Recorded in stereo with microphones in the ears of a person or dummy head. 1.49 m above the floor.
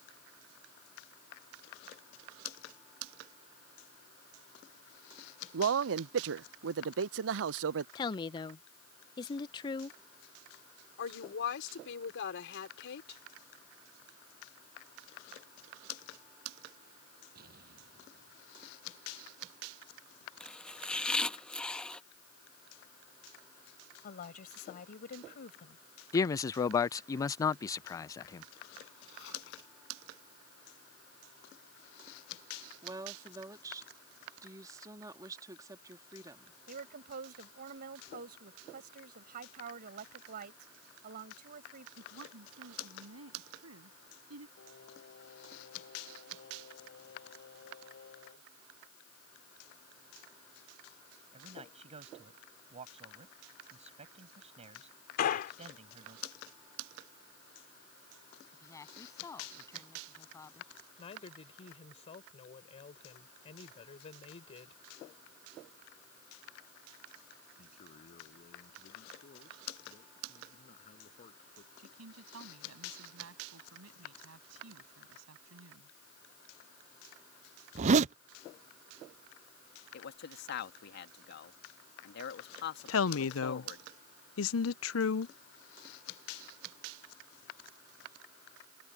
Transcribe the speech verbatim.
Long and bitter were the debates in the house over... Tell me, though, isn't it true? Are you wise to be without a hat, Kate? A larger society would improve them. Dear Missus Robarts, you must not be surprised at him. Well, Savelich, do you still not wish to accept your freedom? They were composed of ornamental posts with clusters of high-powered electric lights along two or three... Every night she goes to it, walks over it, inspecting her snares, extending her lists. Exactly so, returned Missus O'Father. Neither did he himself know what ailed him any better than they did. I'm sure you're willing to be disclosed, but you do not have the heart for... She came to tell me that Missus Max will permit me to have tea with her this afternoon. It was to the south we had to go, and there it was possible Tell to me, though, forward. Isn't it true?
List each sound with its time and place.
5.5 s a man speaking: 70° right (ahead or behind)
8.0 s a woman speaking: 30° left (ahead or behind)
11.0 s a woman speaking: 75° left (ahead or behind)
17.4 s an explosion: 55° right (ahead or behind)
20.4 s chopping: 5° left (ahead or behind)
24.0 s a woman speaking: 50° left (ahead or behind)
26.1 s a man speaking: 20° left (ahead or behind)
28.8 s a zipper: 70° left (ahead or behind)
32.8 s a woman speaking: 20° right (ahead or behind)
36.7 s a woman speaking: 50° right (ahead or behind)
42.0 s a woman speaking: 90° right
44.6 s singing: 70° left (ahead or behind)
51.3 s a man speaking: 35° right (ahead or behind)
55.2 s a gunshot: 55° left (ahead or behind)
58.5 s a woman speaking: 20° left (ahead or behind)
61.0 s a woman speaking: 35° left (ahead or behind)
67.6 s a man speaking: 40° left (ahead or behind)
71.8 s a woman speaking: 75° right (ahead or behind)
77.8 s a zipper: 40° right (ahead or behind)
79.9 s a man speaking: 60° left (ahead or behind)
82.9 s a woman speaking: 80° left